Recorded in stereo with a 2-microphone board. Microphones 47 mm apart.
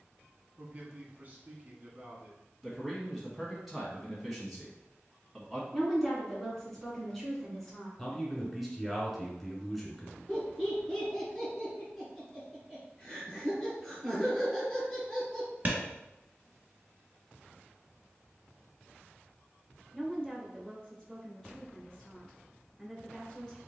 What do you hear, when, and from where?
0.6 s a man speaking: 35° right (ahead or behind), 1.2 m
2.6 s a man speaking: 5° right (ahead or behind), 1.0 m
5.7 s a woman speaking: 5° left (ahead or behind), 2 m
8.0 s a man speaking: centre (ahead or behind), 1.6 m
10.3 s laughter: centre (ahead or behind), 2 m
15.7 s a clap: 40° right (ahead or behind), 1.4 m
19.9 s a woman speaking: 5° right (ahead or behind), 1.3 m